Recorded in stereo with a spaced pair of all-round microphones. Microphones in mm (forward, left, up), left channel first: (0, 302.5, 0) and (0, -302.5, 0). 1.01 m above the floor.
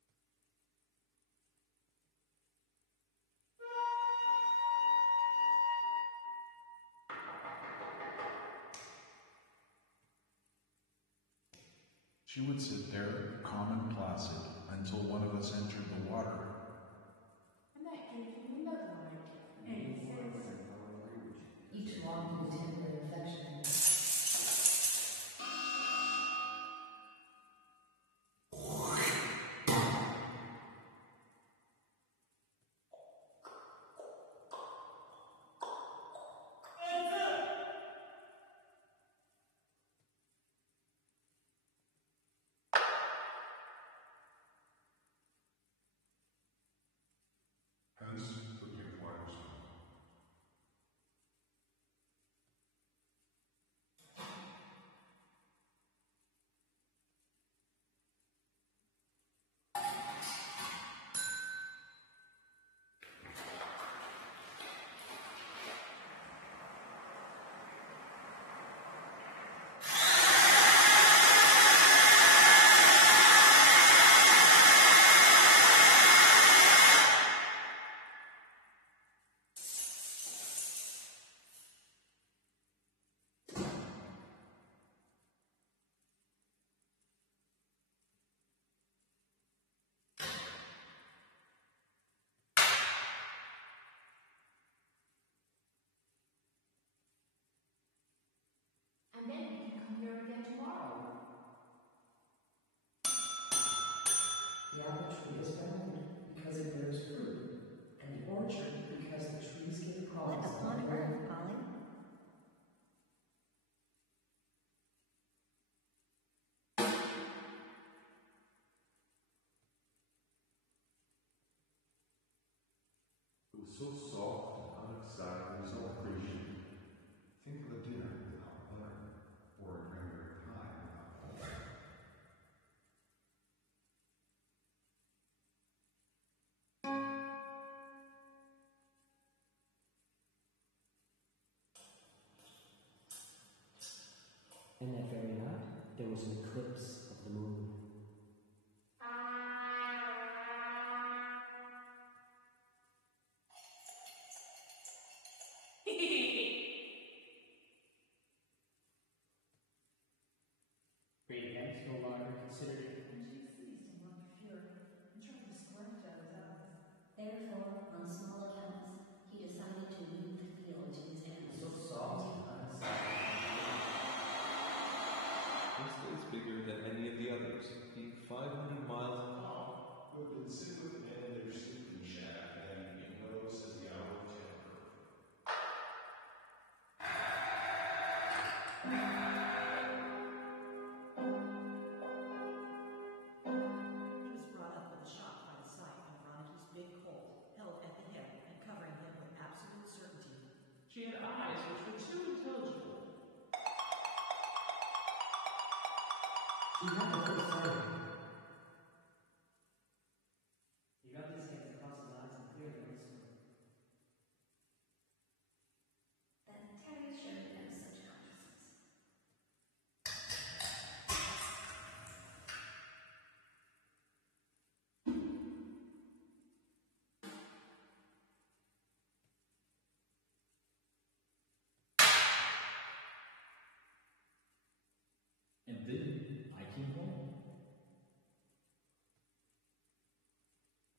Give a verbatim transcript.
She would sit there, calm and placid, until one of us entered the water. Each one with tender affection. Hence, the pink flags. And then we can come here again tomorrow. The apple tree is bound because it bears fruit, and the orchard because the trees give promise of growth. It was so soft and unexciting, so appreciated. Think of the dinner without butter, or a cranberry pie without butter. And that very night, there was an eclipse of the moon. Great events no longer considered it. And she ceased to want pure and tried to squelch out his eyes. Therefore, on small accounts, he decided to leave the field in his hands. So soft and unexciting. This was bigger than any of the others, being five hundred miles long. Who had been sick with men in their sleeping shack and having been noticed as the hour of temper. He was brought up with a shock by the sight of Veronica's big colt, held at the hip and covering him with absolute certainty. She had eyes which were too intelligible. She had the first sight. He rubbed his hands across his eyes and clearly whispered. That terrier showed no such consciousness. And then I came home.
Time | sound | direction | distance
3.6 | a flute | 35° right (ahead or behind) | 1.8 m
7.1 | knocking | 55° right (ahead or behind) | 1.8 m
8.7 | a finger snap | 50° left (ahead or behind) | 1.0 m
12.3 | a man speaking | 50° left (ahead or behind) | 0.6 m
17.8 | a woman speaking | 35° left (ahead or behind) | 0.7 m
19.6 | a man speaking | 25° right (ahead or behind) | 1.5 m
21.7 | a woman speaking | 50° right (ahead or behind) | 1.6 m
23.6 | a rattle | 45° right (ahead or behind) | 0.7 m
25.4 | an alarm | 20° left (ahead or behind) | 0.6 m
28.5 | throat clearing | 35° right (ahead or behind) | 0.7 m
32.9 | ticking | 10° right (ahead or behind) | 1.3 m
36.8 | a scream | 45° right (ahead or behind) | 1.7 m
42.7 | a clap | 50° right (ahead or behind) | 0.6 m
48.0 | a man speaking | 70° right (ahead or behind) | 1.4 m
54.0 | a microwave | 70° right (ahead or behind) | 2 m
59.8 | dishes clattering | 35° left (ahead or behind) | 1.1 m
61.1 | a buzzer | 25° right (ahead or behind) | 0.6 m
63.0 | footsteps | 20° left (ahead or behind) | 1.0 m
65.9 | boiling | 25° right (ahead or behind) | 1.7 m
69.8 | a drill | 80° right | 2 m
79.6 | a rattle | 10° left (ahead or behind) | 1.2 m
81.2 | a dropped coin | 65° right (ahead or behind) | 1.9 m
83.5 | a door slam | 5° right (ahead or behind) | 1.8 m
90.2 | a crack | 10° left (ahead or behind) | 1.4 m
92.6 | a clap | 55° left (ahead or behind) | 0.6 m
99.1 | a woman speaking | 70° right (ahead or behind) | 0.8 m
103.0 | a buzzer | centre (ahead or behind) | 0.8 m
104.7 | a woman speaking | 25° left (ahead or behind) | 1.3 m
110.2 | a woman speaking | 65° right (ahead or behind) | 0.7 m
116.8 | a snare drum | 40° left (ahead or behind) | 1.2 m
123.5 | a man speaking | 25° left (ahead or behind) | 0.6 m
125.5 | a man speaking | 30° left (ahead or behind) | 1.3 m
131.1 | a zipper | 65° right (ahead or behind) | 0.9 m
136.8 | a guitar | 5° left (ahead or behind) | 0.6 m
141.8 | chewing | 70° right (ahead or behind) | 1.9 m
144.8 | a man speaking | 15° right (ahead or behind) | 0.5 m
149.0 | a trumpet | 80° right | 1.7 m
153.5 | cutlery clinking | 45° right (ahead or behind) | 0.8 m
155.9 | a giggle | 5° left (ahead or behind) | 0.6 m
161.3 | a man speaking | 40° left (ahead or behind) | 0.6 m
163.1 | a woman speaking | 5° left (ahead or behind) | 1.8 m
167.2 | a woman speaking | 65° right (ahead or behind) | 1.6 m
171.4 | a man speaking | 65° right (ahead or behind) | 2.0 m
172.8 | a blender | 30° left (ahead or behind) | 1.2 m
175.8 | a man speaking | 10° left (ahead or behind) | 0.6 m
179.3 | a man speaking | 60° right (ahead or behind) | 2 m
185.5 | a clap | 30° right (ahead or behind) | 1.8 m
187.0 | a blender | 40° left (ahead or behind) | 0.8 m
188.8 | a piano | 15° right (ahead or behind) | 1.3 m
194.2 | a man speaking | 20° right (ahead or behind) | 0.8 m
200.9 | a woman speaking | 20° right (ahead or behind) | 1.3 m
203.5 | a ringtone | 75° right (ahead or behind) | 0.7 m
206.7 | a man speaking | 5° left (ahead or behind) | 1.9 m
211.0 | a man speaking | 5° left (ahead or behind) | 2 m
216.5 | a woman speaking | 70° right (ahead or behind) | 2 m
220.1 | a pop | 45° left (ahead or behind) | 1.2 m
225.1 | a whoosh | 45° right (ahead or behind) | 1.1 m
227.2 | a snare drum | 20° left (ahead or behind) | 1.1 m
232.0 | a clap | 60° right (ahead or behind) | 0.7 m
235.7 | a man speaking | 15° right (ahead or behind) | 1.1 m